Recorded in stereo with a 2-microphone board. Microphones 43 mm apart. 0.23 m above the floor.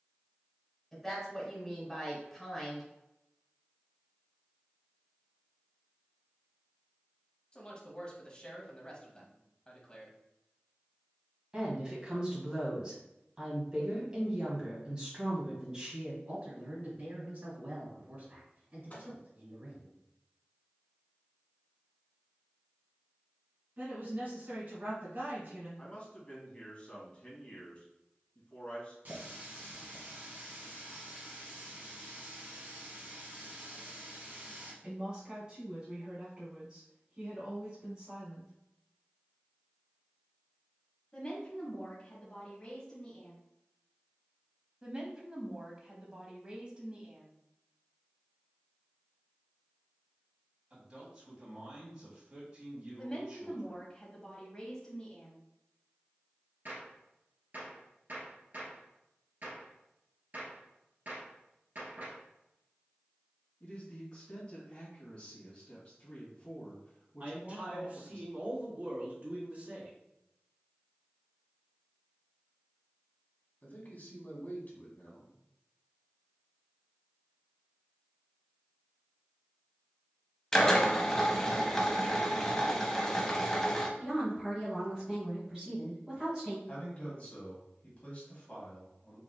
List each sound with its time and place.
0.9 s a woman speaking: centre (ahead or behind), 1.3 m
7.5 s a man speaking: 20° left (ahead or behind), 1.0 m
11.5 s a woman speaking: 25° right (ahead or behind), 1.4 m
16.2 s a man speaking: 35° right (ahead or behind), 1.9 m
18.9 s a microwave: 40° left (ahead or behind), 1.8 m
23.8 s a woman speaking: 50° right (ahead or behind), 1.8 m
25.8 s a man speaking: 30° left (ahead or behind), 1.7 m
29.1 s a running tap: 45° right (ahead or behind), 1.4 m
34.8 s a woman speaking: 25° right (ahead or behind), 1.6 m
41.1 s a woman speaking: 15° left (ahead or behind), 1.2 m
44.8 s a woman speaking: 25° right (ahead or behind), 1.0 m
50.7 s a man speaking: 35° right (ahead or behind), 1.9 m
53.0 s a woman speaking: 15° left (ahead or behind), 1.2 m
56.6 s a gunshot: 45° right (ahead or behind), 1.9 m
63.6 s a man speaking: 30° left (ahead or behind), 1.6 m
67.2 s a man speaking: 45° right (ahead or behind), 1.9 m
73.6 s a man speaking: 45° left (ahead or behind), 1.3 m
80.5 s a drill: 10° left (ahead or behind), 0.7 m
84.0 s a woman speaking: 20° right (ahead or behind), 1.8 m
86.7 s a man speaking: 30° left (ahead or behind), 1.6 m